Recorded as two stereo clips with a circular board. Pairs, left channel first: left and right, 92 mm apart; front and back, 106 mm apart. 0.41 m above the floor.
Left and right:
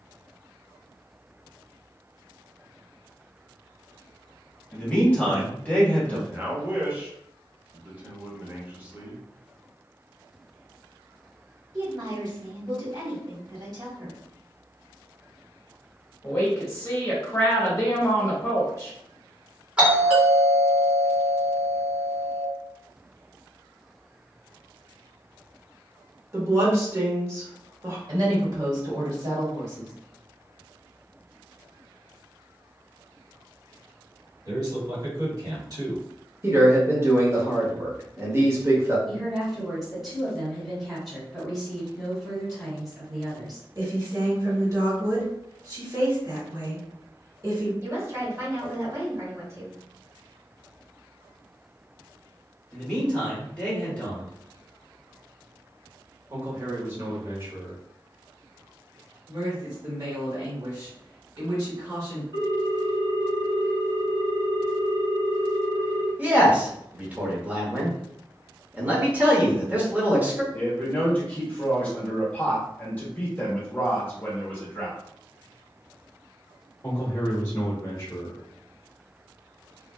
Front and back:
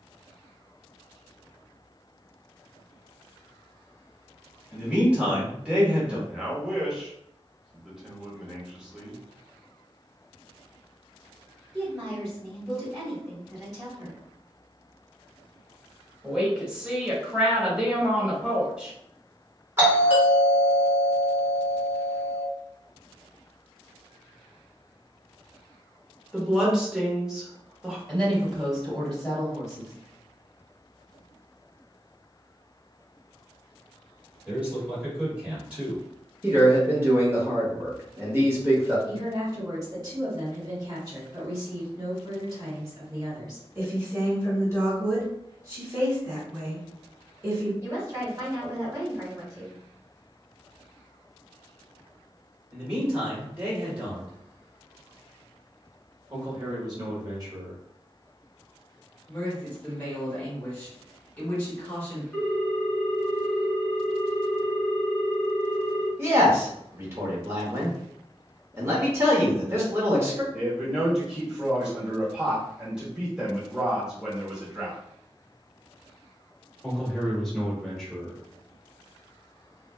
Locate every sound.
4.7 s a man speaking: 125° left, 1.2 m
6.3 s a man speaking: 110° right, 0.8 m
11.7 s a woman speaking: 85° right, 1.8 m
16.2 s a woman speaking: 110° left, 1.0 m
19.8 s a doorbell: 150° right, 1.2 m
26.3 s a woman speaking: 100° right, 0.9 m
28.1 s a woman speaking: 90° right, 1.9 m
34.5 s a man speaking: 105° right, 1.8 m
36.4 s a man speaking: 125° right, 0.9 m
39.1 s a woman speaking: straight behind, 1.5 m
43.8 s a woman speaking: 125° right, 2.0 m
47.8 s a woman speaking: 130° right, 2.0 m
52.7 s a man speaking: 150° left, 1.3 m
56.3 s a man speaking: 145° right, 1.3 m
59.3 s a man speaking: 70° right, 1.9 m
62.3 s a ringtone: 75° right, 1.3 m
66.2 s a man speaking: 145° right, 0.9 m
70.5 s a man speaking: 115° left, 1.0 m
76.8 s a man speaking: 85° left, 0.8 m